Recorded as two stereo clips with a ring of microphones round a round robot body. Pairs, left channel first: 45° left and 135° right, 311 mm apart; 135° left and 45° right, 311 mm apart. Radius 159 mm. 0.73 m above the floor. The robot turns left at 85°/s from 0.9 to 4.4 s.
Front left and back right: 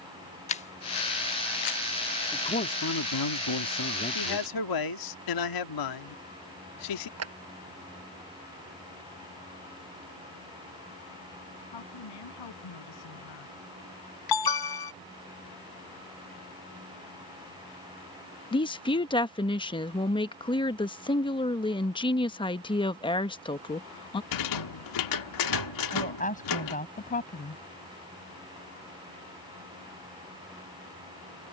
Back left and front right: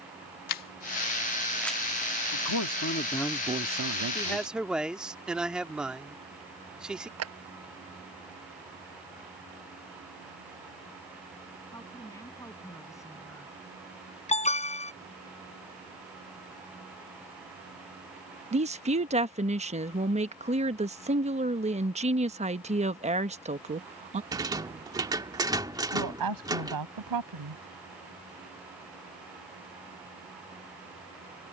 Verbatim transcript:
Of course, Farmer Ben's being so regular. She has her ways, and I have mine. She see These few definitions will make clear the singularly ingenious idea of Aristotle. We'll ask him about the property.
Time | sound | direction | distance
0.5 | a camera shutter | 115° left | ?
2.3 | a man speaking | 130° left | ?
4.2 | a man speaking | 65° left | ?
7.2 | a clap | 90° right | ?
11.7 | a woman speaking | 55° left | ?
14.3 | an alarm | 65° left | ?
18.5 | a woman speaking | 10° right | ?
24.3 | a rattle | 35° left | ?
25.9 | a woman speaking | 20° right | ?